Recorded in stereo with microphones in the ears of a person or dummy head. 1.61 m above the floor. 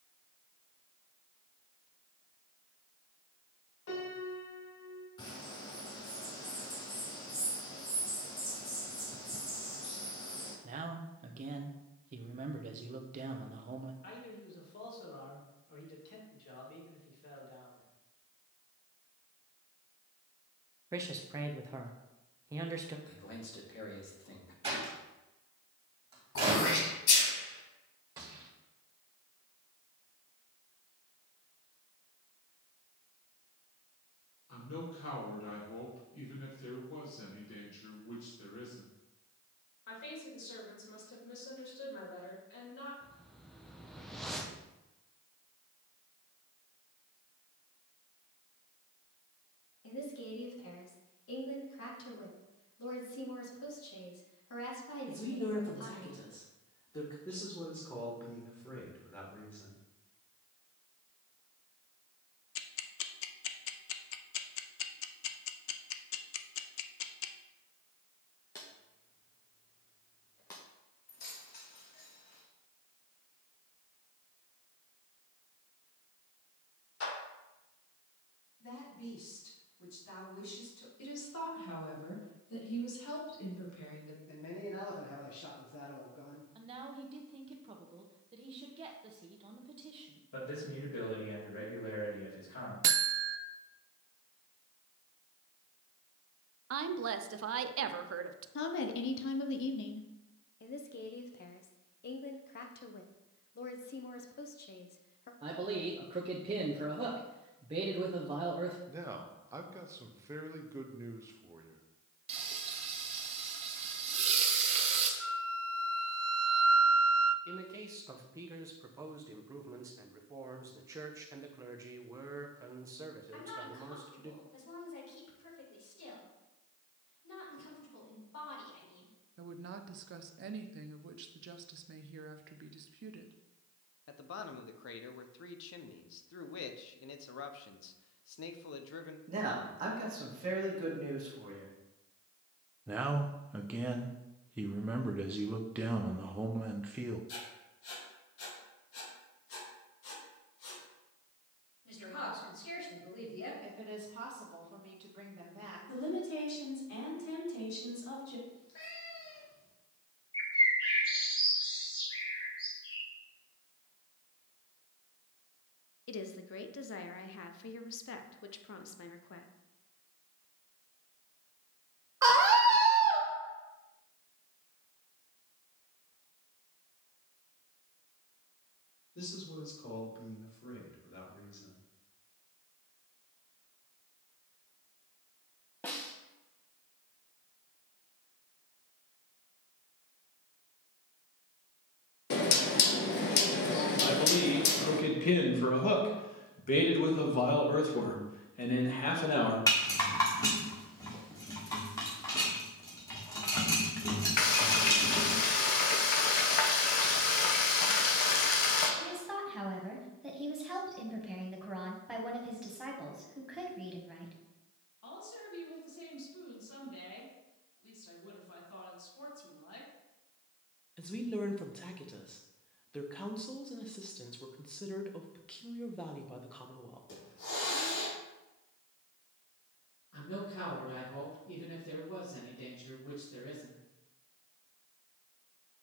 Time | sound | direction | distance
3.9 | a piano | 60° left (ahead or behind) | 2.5 m
5.2 | a bird | 25° left (ahead or behind) | 2.5 m
10.6 | a man speaking | 45° right (ahead or behind) | 0.9 m
14.0 | a man speaking | 50° left (ahead or behind) | 2.5 m
20.9 | a man speaking | 25° right (ahead or behind) | 0.7 m
23.1 | a man speaking | 50° left (ahead or behind) | 1.6 m
24.6 | a door slam | 30° right (ahead or behind) | 1.9 m
26.4 | throat clearing | 55° left (ahead or behind) | 2.5 m
28.2 | a gunshot | 25° right (ahead or behind) | 1.7 m
34.5 | a man speaking | 85° left | 2.5 m
39.9 | a woman speaking | 60° left (ahead or behind) | 2.5 m
43.0 | a whoosh | centre (ahead or behind) | 0.7 m
49.8 | a woman speaking | 75° left (ahead or behind) | 2.5 m
55.1 | a woman speaking | 30° left (ahead or behind) | 1.5 m
57.2 | a man speaking | 5° left (ahead or behind) | 1.5 m
62.5 | ticking | 65° left (ahead or behind) | 0.5 m
68.5 | a drawer | 20° left (ahead or behind) | 0.8 m
71.1 | keys jangling | 45° left (ahead or behind) | 1.7 m
77.0 | a clap | 80° left | 4 m
78.6 | a woman speaking | 55° left (ahead or behind) | 2.5 m
81.0 | a woman speaking | 85° left | 2.5 m
84.3 | a man speaking | 75° left (ahead or behind) | 1.2 m
86.5 | a woman speaking | 35° right (ahead or behind) | 1.1 m
90.3 | a man speaking | 85° left | 3 m
92.8 | a buzzer | 20° right (ahead or behind) | 0.6 m
96.7 | a woman speaking | 80° right | 0.6 m
98.5 | a woman speaking | 65° left (ahead or behind) | 0.6 m
100.6 | a woman speaking | 45° left (ahead or behind) | 0.8 m
105.4 | a man speaking | 35° right (ahead or behind) | 0.9 m
108.9 | a man speaking | 20° right (ahead or behind) | 0.8 m
112.3 | frying | 40° right (ahead or behind) | 0.8 m
115.2 | a flute | 75° right (ahead or behind) | 0.5 m
117.5 | a man speaking | 20° right (ahead or behind) | 0.8 m
123.3 | a woman speaking | 75° left (ahead or behind) | 3.5 m
129.4 | a woman speaking | 55° right (ahead or behind) | 0.5 m
134.1 | a man speaking | 70° left (ahead or behind) | 0.7 m
139.3 | a man speaking | 40° right (ahead or behind) | 1.5 m
142.9 | a man speaking | 10° right (ahead or behind) | 0.5 m
147.3 | writing | 75° left (ahead or behind) | 2 m
151.8 | a woman speaking | 70° left (ahead or behind) | 3.5 m
153.6 | a woman speaking | 40° right (ahead or behind) | 1.7 m
155.9 | a woman speaking | 65° left (ahead or behind) | 3.5 m
158.5 | a cat meowing | 65° left (ahead or behind) | 2.5 m
160.3 | a bird | 20° left (ahead or behind) | 1.9 m
166.1 | a woman speaking | 65° left (ahead or behind) | 0.7 m
172.2 | a scream | 20° right (ahead or behind) | 1.8 m
179.2 | a man speaking | 60° left (ahead or behind) | 3 m
185.8 | a snare drum | 10° left (ahead or behind) | 1.1 m
192.3 | knocking | 55° left (ahead or behind) | 1.0 m
194.0 | a man speaking | 40° left (ahead or behind) | 1.3 m
199.7 | a rattle | 15° left (ahead or behind) | 1.3 m
204.4 | frying | 45° left (ahead or behind) | 0.8 m
209.0 | a woman speaking | 5° right (ahead or behind) | 1.8 m
215.0 | a woman speaking | 85° left | 3 m
221.0 | a woman speaking | centre (ahead or behind) | 1.0 m
227.1 | a hiss | 75° left (ahead or behind) | 3.5 m
230.1 | a man speaking | 80° left | 3 m